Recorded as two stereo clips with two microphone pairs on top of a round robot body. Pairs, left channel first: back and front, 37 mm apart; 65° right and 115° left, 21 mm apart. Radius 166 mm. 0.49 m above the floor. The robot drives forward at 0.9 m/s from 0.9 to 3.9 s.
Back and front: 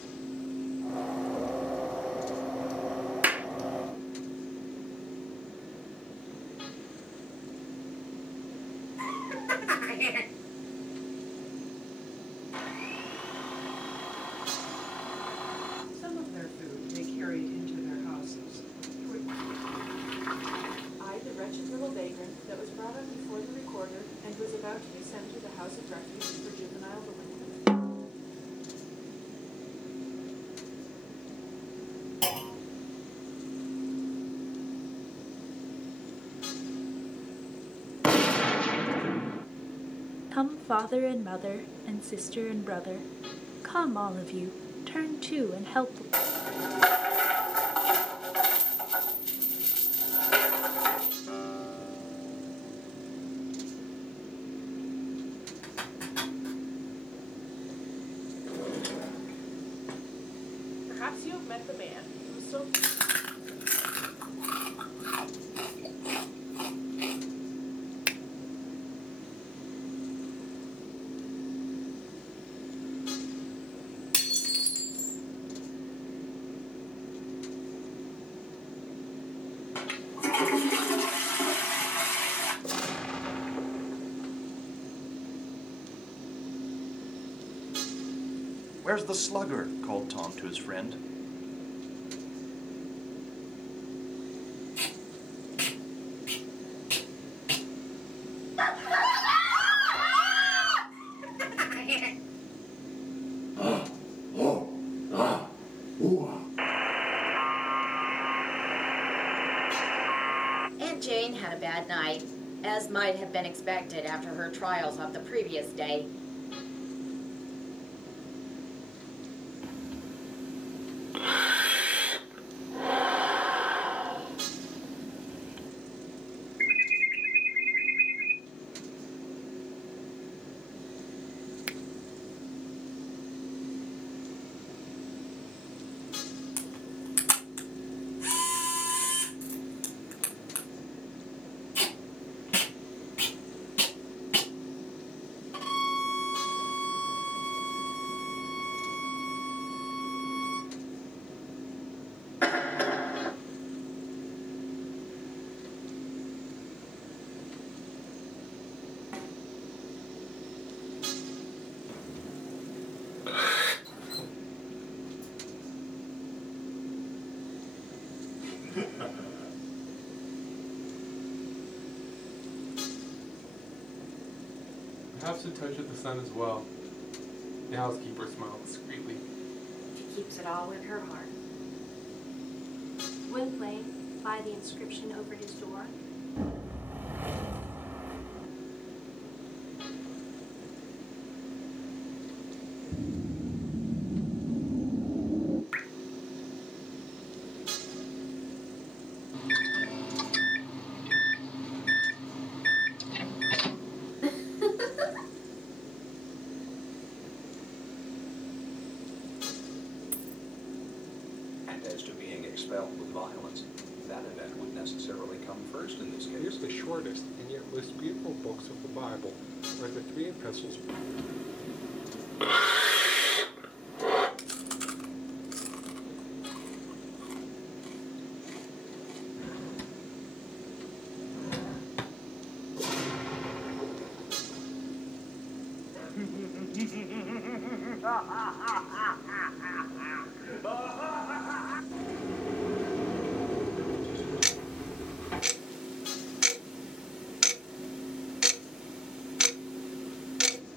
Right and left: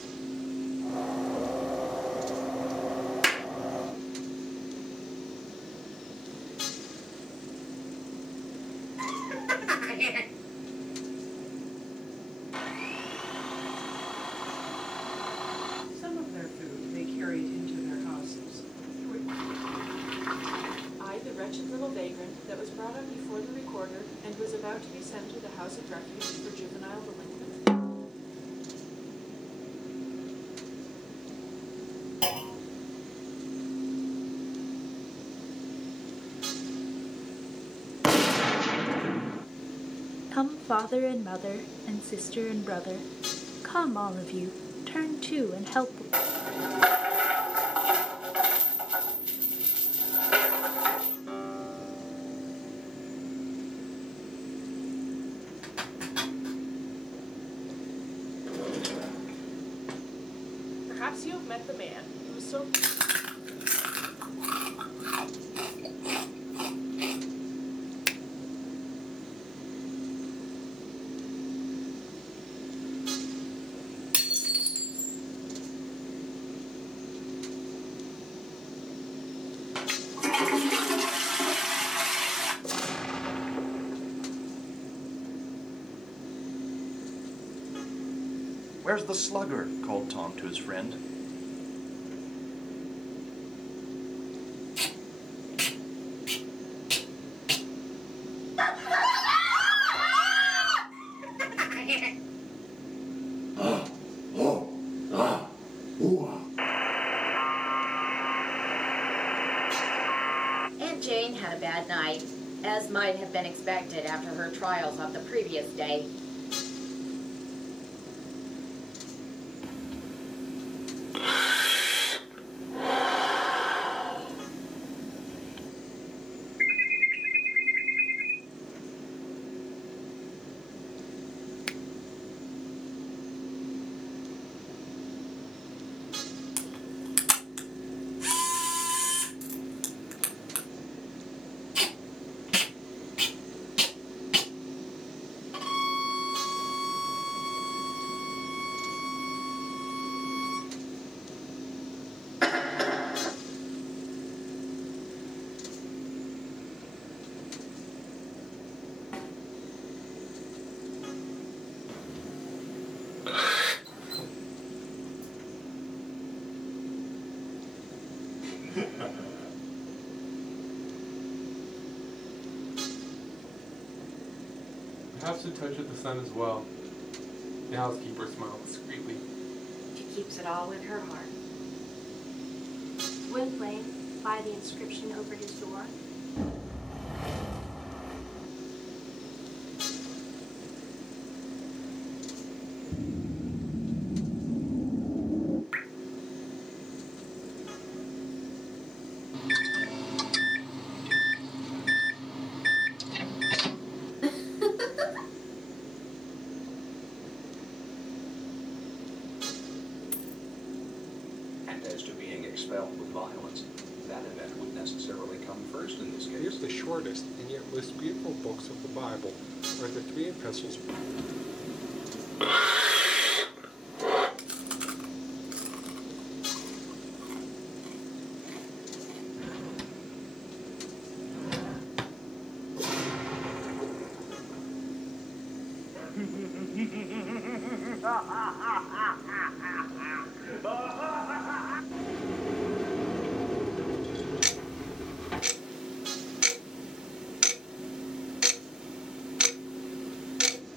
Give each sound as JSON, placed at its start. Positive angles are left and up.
{"t": 3.2, "sound": "a clap", "azimuth_deg": 25, "distance_m": 1.1}
{"t": 9.0, "sound": "laughter", "azimuth_deg": 165, "distance_m": 3.5}
{"t": 12.5, "sound": "a blender", "azimuth_deg": -130, "distance_m": 1.0}
{"t": 15.9, "sound": "a woman speaking", "azimuth_deg": 125, "distance_m": 6.0}
{"t": 19.3, "sound": "boiling", "azimuth_deg": 130, "distance_m": 2.5}
{"t": 21.0, "sound": "a woman speaking", "azimuth_deg": -175, "distance_m": 4.5}
{"t": 27.7, "sound": "a snare drum", "azimuth_deg": 35, "distance_m": 1.4}
{"t": 32.2, "sound": "a clunk", "azimuth_deg": 90, "distance_m": 1.8}
{"t": 38.0, "sound": "a gunshot", "azimuth_deg": -170, "distance_m": 1.4}
{"t": 40.3, "sound": "a woman speaking", "azimuth_deg": -50, "distance_m": 0.9}
{"t": 46.1, "sound": "a rattle", "azimuth_deg": 105, "distance_m": 2.5}
{"t": 51.3, "sound": "a guitar", "azimuth_deg": 180, "distance_m": 3.0}
{"t": 55.6, "sound": "a zipper", "azimuth_deg": 145, "distance_m": 4.5}
{"t": 58.4, "sound": "a drawer", "azimuth_deg": 170, "distance_m": 1.7}
{"t": 60.9, "sound": "a woman speaking", "azimuth_deg": -135, "distance_m": 1.6}
{"t": 62.7, "sound": "chewing", "azimuth_deg": 135, "distance_m": 0.8}
{"t": 68.1, "sound": "a finger snap", "azimuth_deg": 25, "distance_m": 1.0}
{"t": 74.1, "sound": "dishes clattering", "azimuth_deg": 115, "distance_m": 1.9}
{"t": 79.8, "sound": "a toilet flushing", "azimuth_deg": 180, "distance_m": 1.0}
{"t": 82.6, "sound": "an explosion", "azimuth_deg": -125, "distance_m": 1.2}
{"t": 88.8, "sound": "a man speaking", "azimuth_deg": 80, "distance_m": 1.6}
{"t": 94.8, "sound": "tape being pulled", "azimuth_deg": -160, "distance_m": 2.0}
{"t": 98.6, "sound": "a scream", "azimuth_deg": -140, "distance_m": 2.0}
{"t": 100.9, "sound": "laughter", "azimuth_deg": 155, "distance_m": 7.0}
{"t": 103.6, "sound": "a shout", "azimuth_deg": 155, "distance_m": 2.0}
{"t": 106.6, "sound": "a buzzer", "azimuth_deg": -65, "distance_m": 0.5}
{"t": 110.8, "sound": "a woman speaking", "azimuth_deg": 95, "distance_m": 2.5}
{"t": 119.6, "sound": "breathing", "azimuth_deg": 15, "distance_m": 1.2}
{"t": 126.6, "sound": "an alarm", "azimuth_deg": 155, "distance_m": 6.5}
{"t": 131.7, "sound": "a finger snap", "azimuth_deg": -25, "distance_m": 0.6}
{"t": 136.6, "sound": "a camera shutter", "azimuth_deg": -175, "distance_m": 0.8}
{"t": 141.8, "sound": "tape being pulled", "azimuth_deg": 160, "distance_m": 4.0}
{"t": 145.5, "sound": "a violin", "azimuth_deg": 145, "distance_m": 3.5}
{"t": 152.4, "sound": "a cough", "azimuth_deg": -165, "distance_m": 2.5}
{"t": 159.1, "sound": "a snare drum", "azimuth_deg": -45, "distance_m": 0.7}
{"t": 161.9, "sound": "breathing", "azimuth_deg": 170, "distance_m": 1.9}
{"t": 163.8, "sound": "dripping", "azimuth_deg": 125, "distance_m": 5.5}
{"t": 168.4, "sound": "laughter", "azimuth_deg": 170, "distance_m": 4.5}
{"t": 175.1, "sound": "a man speaking", "azimuth_deg": 135, "distance_m": 3.0}
{"t": 179.9, "sound": "a woman speaking", "azimuth_deg": 160, "distance_m": 6.5}
{"t": 183.3, "sound": "a woman speaking", "azimuth_deg": 155, "distance_m": 7.0}
{"t": 186.4, "sound": "a whoosh", "azimuth_deg": 25, "distance_m": 0.8}
{"t": 192.9, "sound": "a whoosh", "azimuth_deg": -45, "distance_m": 0.8}
{"t": 195.7, "sound": "dripping", "azimuth_deg": 100, "distance_m": 2.5}
{"t": 199.3, "sound": "a microwave", "azimuth_deg": 175, "distance_m": 0.8}
{"t": 204.2, "sound": "a giggle", "azimuth_deg": -150, "distance_m": 3.5}
{"t": 210.1, "sound": "a dropped coin", "azimuth_deg": -10, "distance_m": 1.0}
{"t": 211.7, "sound": "a man speaking", "azimuth_deg": 150, "distance_m": 7.0}
{"t": 216.4, "sound": "a man speaking", "azimuth_deg": -140, "distance_m": 1.7}
{"t": 220.9, "sound": "breathing", "azimuth_deg": 125, "distance_m": 2.0}
{"t": 224.4, "sound": "chewing", "azimuth_deg": 105, "distance_m": 1.3}
{"t": 229.4, "sound": "a drawer", "azimuth_deg": 175, "distance_m": 0.6}
{"t": 232.8, "sound": "an explosion", "azimuth_deg": 125, "distance_m": 3.5}
{"t": 235.9, "sound": "laughter", "azimuth_deg": 135, "distance_m": 1.1}
{"t": 241.9, "sound": "a sliding door", "azimuth_deg": -140, "distance_m": 1.4}
{"t": 244.4, "sound": "ticking", "azimuth_deg": 65, "distance_m": 0.8}